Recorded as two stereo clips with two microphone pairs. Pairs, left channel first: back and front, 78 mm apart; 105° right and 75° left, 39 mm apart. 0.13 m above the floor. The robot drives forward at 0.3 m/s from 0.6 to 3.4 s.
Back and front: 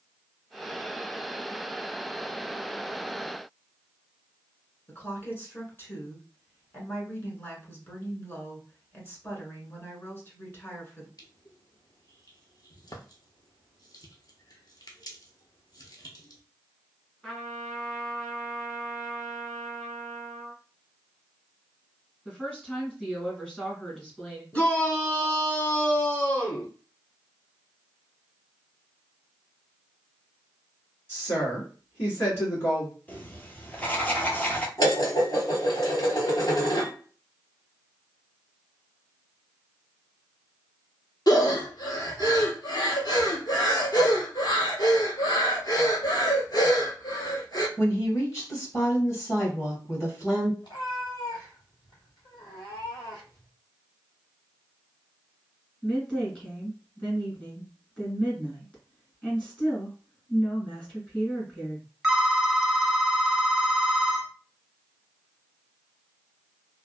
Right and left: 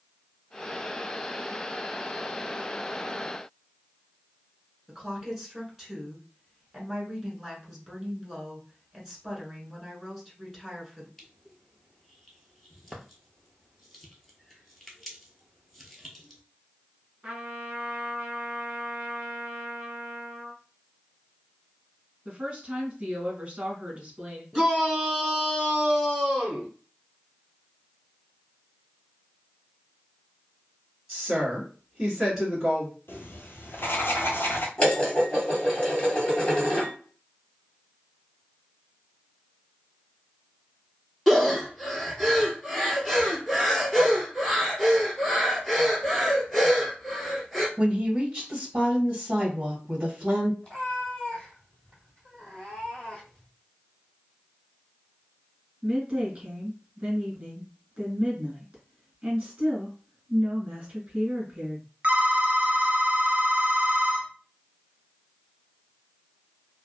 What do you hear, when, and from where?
4.9 s a woman speaking: 155° left, 1.2 m
11.2 s crushing: 165° left, 0.8 m
17.2 s a trumpet: 110° left, 1.4 m
22.2 s a woman speaking: 115° left, 1.4 m
24.5 s a shout: 155° left, 1.1 m
31.1 s a woman speaking: 155° left, 1.9 m
33.1 s writing: 115° right, 0.7 m
34.8 s dishes clattering: 170° right, 1.6 m
41.3 s breathing: 165° left, 0.8 m
47.8 s a woman speaking: 140° left, 1.9 m
50.6 s a cat meowing: 175° right, 1.5 m
55.8 s a woman speaking: 115° left, 1.6 m
62.0 s a phone ringing: 85° left, 0.8 m